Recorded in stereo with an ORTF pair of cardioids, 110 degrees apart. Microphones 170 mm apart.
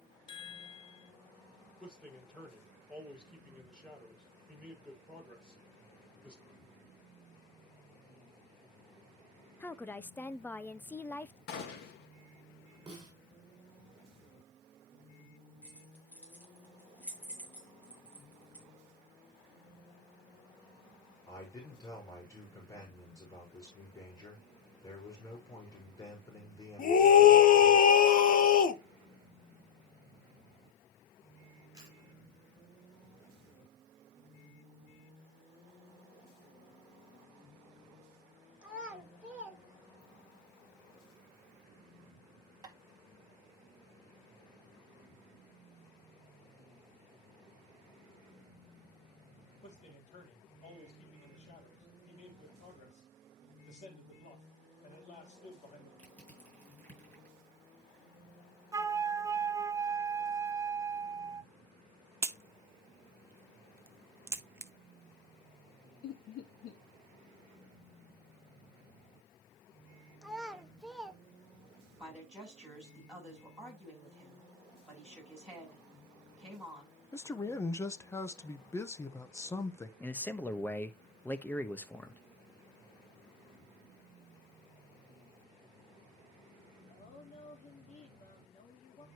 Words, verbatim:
Twisting and turning, always keeping in the shadows, he made good progress. This How could I stand by and see life? I didn't tell my two companions about this new danger. There was no point in dampening the energy. Twisting and turning, always keeping in the shadows, he made good progress, descended the bluff, and at last stood behind the By their gestures, the others were arguing with him, but he shook his head. Came on. Mister Riordan just has to be busy about something. In a similar way, Lake Erie was formed. Oh, no, indeed, bro. No, you won't.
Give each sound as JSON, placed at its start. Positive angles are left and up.
{"t": 0.3, "sound": "a chime", "azimuth_deg": 30, "distance_m": 0.8}
{"t": 1.8, "sound": "a man speaking", "azimuth_deg": 5, "distance_m": 5.5}
{"t": 9.6, "sound": "a woman speaking", "azimuth_deg": 10, "distance_m": 0.6}
{"t": 11.5, "sound": "a gunshot", "azimuth_deg": 70, "distance_m": 2.5}
{"t": 12.9, "sound": "a snare drum", "azimuth_deg": -25, "distance_m": 5.0}
{"t": 15.6, "sound": "keys jangling", "azimuth_deg": 10, "distance_m": 4.5}
{"t": 21.3, "sound": "a man speaking", "azimuth_deg": 20, "distance_m": 5.0}
{"t": 26.8, "sound": "a scream", "azimuth_deg": 55, "distance_m": 1.8}
{"t": 31.7, "sound": "a camera shutter", "azimuth_deg": -20, "distance_m": 7.5}
{"t": 38.6, "sound": "a child speaking", "azimuth_deg": -5, "distance_m": 4.0}
{"t": 42.6, "sound": "tapping", "azimuth_deg": -25, "distance_m": 2.0}
{"t": 49.6, "sound": "a man speaking", "azimuth_deg": 45, "distance_m": 3.5}
{"t": 56.0, "sound": "crushing", "azimuth_deg": 10, "distance_m": 8.5}
{"t": 58.7, "sound": "a flute", "azimuth_deg": -20, "distance_m": 0.5}
{"t": 62.2, "sound": "a crack", "azimuth_deg": -15, "distance_m": 0.9}
{"t": 66.0, "sound": "laughter", "azimuth_deg": 65, "distance_m": 1.2}
{"t": 70.2, "sound": "a child speaking", "azimuth_deg": 0, "distance_m": 1.4}
{"t": 72.0, "sound": "a woman speaking", "azimuth_deg": -5, "distance_m": 9.0}
{"t": 77.1, "sound": "a man speaking", "azimuth_deg": 15, "distance_m": 1.1}
{"t": 80.0, "sound": "a man speaking", "azimuth_deg": 10, "distance_m": 1.2}
{"t": 86.9, "sound": "a woman speaking", "azimuth_deg": 45, "distance_m": 3.5}